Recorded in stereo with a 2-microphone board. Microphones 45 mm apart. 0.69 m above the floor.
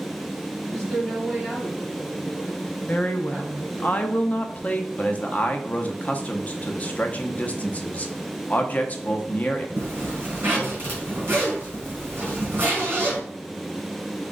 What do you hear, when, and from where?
0.7 s a woman speaking: 15° right (ahead or behind), 1.9 m
2.9 s a woman speaking: 35° left (ahead or behind), 0.7 m
5.0 s a man speaking: 30° left (ahead or behind), 0.7 m
9.8 s a zipper: 50° right (ahead or behind), 2.5 m